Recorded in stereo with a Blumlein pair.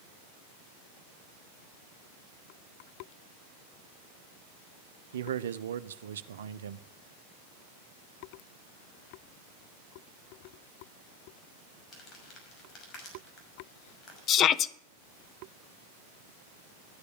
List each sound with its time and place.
5.1 s a man speaking: 65° right, 0.9 m
11.9 s crumpling: 30° left, 5.5 m
14.3 s a shout: 30° left, 0.7 m